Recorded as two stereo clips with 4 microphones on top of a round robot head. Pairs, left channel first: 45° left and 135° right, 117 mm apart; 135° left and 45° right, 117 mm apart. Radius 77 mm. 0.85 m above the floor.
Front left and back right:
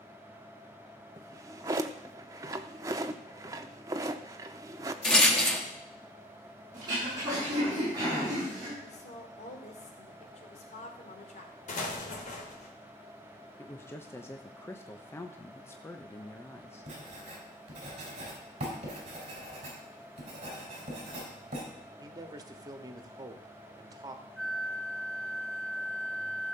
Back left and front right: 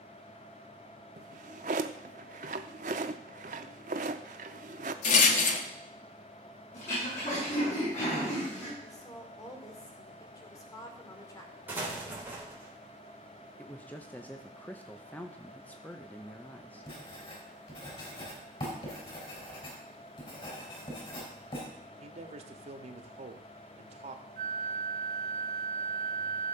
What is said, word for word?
It was just as if a crystal fountain had spurted in their eyes. He endeavors to fill me with hope and talk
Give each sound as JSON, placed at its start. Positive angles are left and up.
{"t": 1.2, "sound": "a drawer", "azimuth_deg": -70, "distance_m": 0.5}
{"t": 5.0, "sound": "a rattle", "azimuth_deg": 130, "distance_m": 1.3}
{"t": 6.7, "sound": "throat clearing", "azimuth_deg": 165, "distance_m": 7.0}
{"t": 8.8, "sound": "a woman speaking", "azimuth_deg": 75, "distance_m": 2.0}
{"t": 11.7, "sound": "an explosion", "azimuth_deg": 30, "distance_m": 2.5}
{"t": 13.6, "sound": "a man speaking", "azimuth_deg": 75, "distance_m": 0.9}
{"t": 16.9, "sound": "writing", "azimuth_deg": -175, "distance_m": 4.5}
{"t": 22.0, "sound": "a man speaking", "azimuth_deg": -75, "distance_m": 1.3}
{"t": 24.4, "sound": "a flute", "azimuth_deg": -40, "distance_m": 0.6}